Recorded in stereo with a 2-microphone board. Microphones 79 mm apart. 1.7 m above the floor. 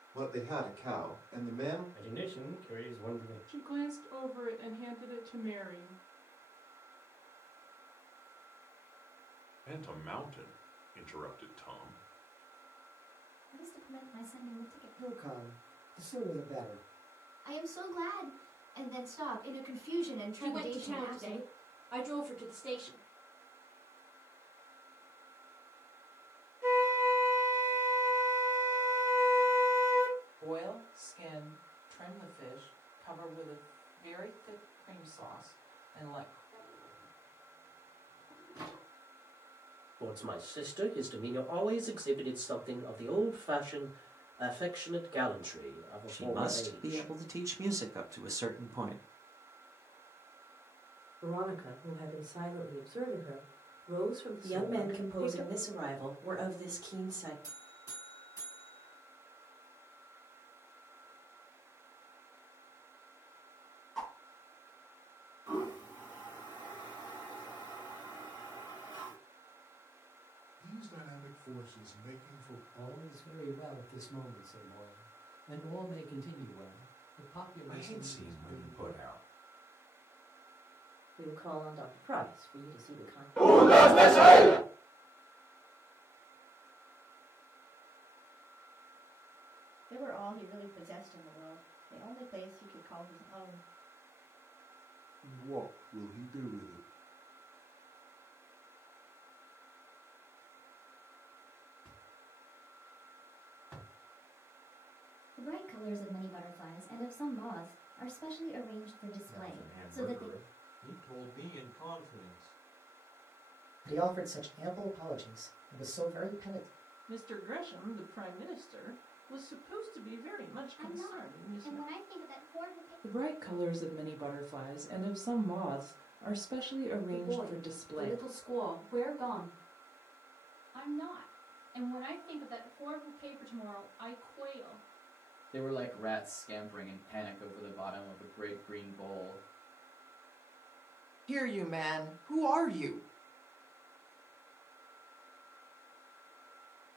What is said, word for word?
But they had a cow, and the man... Imagination carries one to the... She glanced over it and handed it to Mary. And a mountain, interrupted Tom. What is to prevent my sending the ticket? He'll come. The sooner the better. I am so glad. And then stop in a confusion and trepidation. He went to town today. I drove her to the station. Boil, skin, trim the fish, cover with a very thick cream sauce, and let... Towards my sister, his demeanor always exhibited something of the old-fashioned, affectionate gallantry of a She must age. be able to teach music up to a certain point. Veronica, who had been silently observing her, rose from the young men composing this arrival were of this keen sight. Dynamic forces making for all is very well at this moment, said Moyle, and all may continue well. The population. I hate seeing women put out. We will call on Doctor Price for you to see the contract. Who does this say? They were all he really possessed in the world. The only place he could call his own. What will he do with it? The bright colors of many butterflies and of some moths are specially arranged for display, so that they... He told me in confidence. He offered such ample apologies, and was so very penitent. Mister Gresham, the Prime Minister, was supposed to be very much concerned in his... And when I think of that Ford... The bright colors of many butterflies and of some moths are specially arranged boy, for display. The little squaw, where gone? I'm not. And when I think of that horrible paper tomorrow, I quail. They were like rats scampering in panic over the bottom of a great green bowl. Hear you, man. Who are you?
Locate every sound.
0.1 s a man speaking: 50° right (ahead or behind), 1.6 m; by 1.8 s 70° right (ahead or behind), 1.2 m
1.9 s a man speaking: 50° left (ahead or behind), 1.3 m
3.5 s a woman speaking: 55° right (ahead or behind), 1.2 m
9.7 s a man speaking: 10° left (ahead or behind), 0.6 m
13.5 s a woman speaking: 40° left (ahead or behind), 1.0 m
15.0 s a man speaking: 65° right (ahead or behind), 1.2 m
17.4 s a woman speaking: 50° right (ahead or behind), 1.6 m
20.4 s a woman speaking: 20° right (ahead or behind), 0.8 m
26.6 s a flute: 30° right (ahead or behind), 0.6 m
30.4 s a woman speaking: 80° right, 1.5 m
36.5 s a drawer: 55° right (ahead or behind), 1.9 m
40.0 s a man speaking: 75° right (ahead or behind), 1.2 m
46.1 s a man speaking: 40° right (ahead or behind), 0.5 m
51.2 s a woman speaking: 65° right (ahead or behind), 0.9 m
54.4 s a woman speaking: 55° right (ahead or behind), 1.4 m
57.4 s a buzzer: 50° right (ahead or behind), 1.9 m
64.0 s a whoosh: 5° left (ahead or behind), 0.6 m
65.5 s a toilet flushing: 60° right (ahead or behind), 1.6 m
70.6 s a man speaking: 65° right (ahead or behind), 1.3 m
72.7 s a man speaking: 45° left (ahead or behind), 1.1 m
77.7 s a man speaking: 65° right (ahead or behind), 1.5 m
81.2 s a woman speaking: 55° right (ahead or behind), 1.2 m
83.4 s a shout: 15° left (ahead or behind), 0.8 m
89.9 s a woman speaking: 60° right (ahead or behind), 0.8 m
95.2 s a man speaking: 45° right (ahead or behind), 0.6 m
101.8 s a thud: 15° left (ahead or behind), 1.7 m
105.4 s a woman speaking: 20° left (ahead or behind), 1.0 m
109.3 s a man speaking: 55° right (ahead or behind), 1.6 m
110.8 s a man speaking: 45° left (ahead or behind), 1.2 m
113.8 s a man speaking: 55° right (ahead or behind), 1.5 m
117.1 s a woman speaking: 65° right (ahead or behind), 0.7 m
120.8 s a woman speaking: 40° right (ahead or behind), 0.9 m
123.0 s a woman speaking: 60° right (ahead or behind), 0.8 m
127.1 s a woman speaking: 60° right (ahead or behind), 1.5 m
130.7 s a woman speaking: 65° right (ahead or behind), 1.6 m
135.5 s a man speaking: 30° left (ahead or behind), 0.6 m
141.3 s a woman speaking: 5° right (ahead or behind), 0.6 m